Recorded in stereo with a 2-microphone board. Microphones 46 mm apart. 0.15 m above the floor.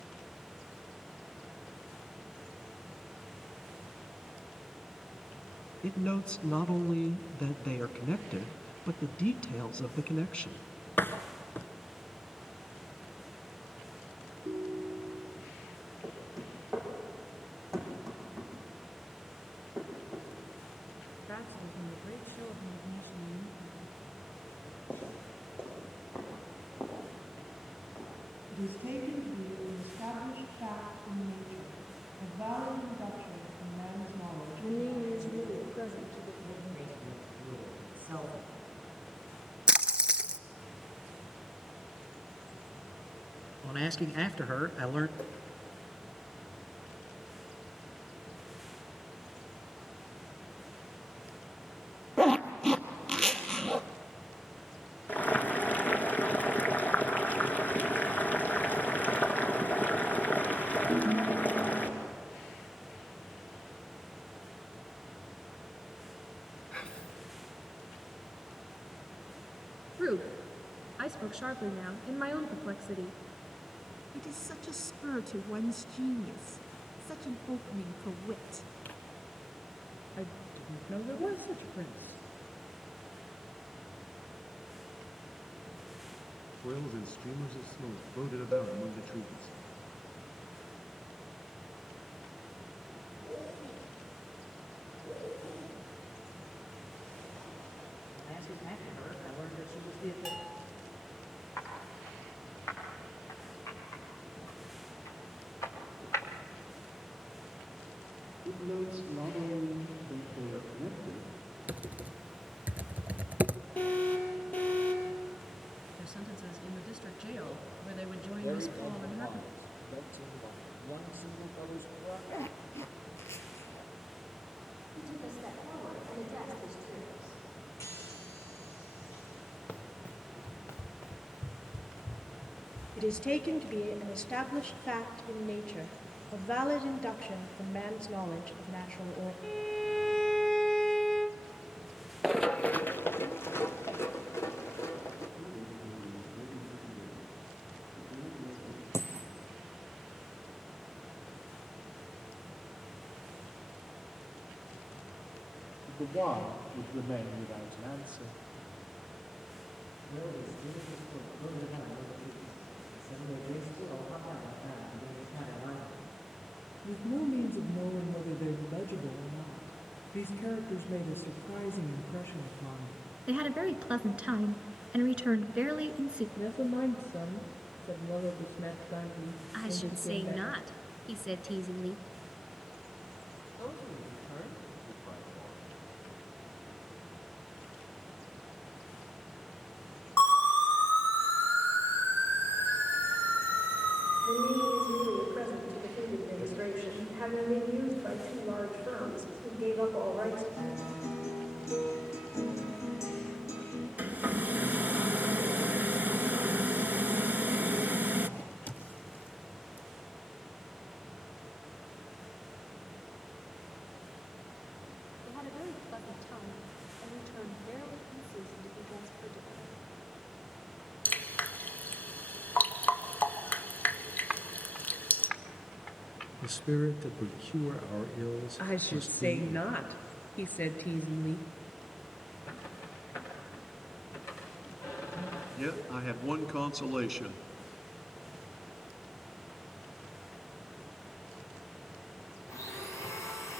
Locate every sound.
5.8 s a man speaking: 20° left (ahead or behind), 1.1 m
11.0 s a door slam: 45° left (ahead or behind), 1.3 m
14.4 s a ringtone: 55° right (ahead or behind), 2 m
16.0 s knocking: 5° left (ahead or behind), 6.5 m
21.2 s a woman speaking: 45° left (ahead or behind), 2.5 m
24.5 s footsteps: 40° left (ahead or behind), 5 m; by 28.1 s 50° left (ahead or behind), 10.5 m
28.5 s a woman speaking: 40° right (ahead or behind), 4 m
34.6 s a woman speaking: 45° left (ahead or behind), 5.5 m
36.4 s a man speaking: 30° right (ahead or behind), 9 m
39.7 s a splash: 20° right (ahead or behind), 0.7 m
43.6 s a man speaking: 5° left (ahead or behind), 1.3 m
45.2 s a whoosh: 35° left (ahead or behind), 5.5 m
52.2 s a zipper: 10° left (ahead or behind), 1.4 m
55.1 s boiling: 35° left (ahead or behind), 2.5 m
60.9 s a ringtone: 30° right (ahead or behind), 0.5 m
66.7 s whispering: 25° left (ahead or behind), 1.3 m
70.0 s a woman speaking: 10° right (ahead or behind), 1.4 m
74.1 s a woman speaking: 5° left (ahead or behind), 1.2 m
78.8 s tearing paper: 35° left (ahead or behind), 1.7 m
80.2 s a woman speaking: 45° left (ahead or behind), 2.5 m
86.6 s a man speaking: 25° left (ahead or behind), 1.2 m
88.5 s a cowbell: 10° left (ahead or behind), 5 m
93.2 s a zipper: 15° left (ahead or behind), 3.5 m
98.1 s a man speaking: 50° left (ahead or behind), 5 m
100.2 s a bell: centre (ahead or behind), 1.9 m
101.6 s footsteps: 65° left (ahead or behind), 10 m; by 106.3 s 80° left, 3 m
108.5 s a man speaking: 20° right (ahead or behind), 4.5 m
111.7 s typing on a keyboard: 35° right (ahead or behind), 0.5 m
113.8 s an alarm: 35° left (ahead or behind), 3.5 m
116.0 s a woman speaking: 15° right (ahead or behind), 1.9 m
118.4 s a man speaking: 75° left (ahead or behind), 4 m
122.3 s a zipper: 65° left (ahead or behind), 1.4 m
125.0 s a woman speaking: 20° right (ahead or behind), 9 m
127.8 s a chime: 85° left, 6 m
129.7 s running footsteps: 30° left (ahead or behind), 1.5 m; by 133.3 s 80° left, 3 m
133.0 s a woman speaking: 20° left (ahead or behind), 2.5 m
139.4 s a violin: 10° left (ahead or behind), 1.0 m
142.2 s running footsteps: 5° right (ahead or behind), 0.6 m; by 145.3 s 65° left (ahead or behind), 3.5 m
145.4 s a man speaking: 35° right (ahead or behind), 8.5 m
148.9 s a dropped coin: 70° left (ahead or behind), 1.7 m
155.9 s a man speaking: 40° left (ahead or behind), 4 m
160.1 s a man speaking: 70° left (ahead or behind), 7 m
166.8 s a woman speaking: 50° left (ahead or behind), 3 m
173.3 s a woman speaking: 25° right (ahead or behind), 1.5 m
176.4 s a woman speaking: 55° left (ahead or behind), 1.9 m
179.5 s a woman speaking: centre (ahead or behind), 1.7 m
183.6 s a man speaking: 70° left (ahead or behind), 5.5 m
190.2 s a siren: 55° left (ahead or behind), 8.5 m; by 195.1 s 30° left (ahead or behind), 7.5 m
194.2 s a woman speaking: 20° right (ahead or behind), 10 m
200.6 s a guitar: 75° left (ahead or behind), 6 m
204.0 s a hair dryer: 35° right (ahead or behind), 1.2 m
208.4 s a crack: 35° left (ahead or behind), 3.5 m
215.2 s a woman speaking: 35° left (ahead or behind), 5.5 m
221.1 s dripping: 35° left (ahead or behind), 0.7 m
224.3 s footsteps: 5° right (ahead or behind), 1.4 m; by 226.5 s 25° left (ahead or behind), 3.5 m
226.4 s a man speaking: 5° left (ahead or behind), 1.5 m
228.6 s a woman speaking: 35° left (ahead or behind), 2.0 m
232.5 s a squeak: 80° left, 9 m
235.6 s a man speaking: 5° right (ahead or behind), 1.4 m
242.5 s a blender: 80° left, 3 m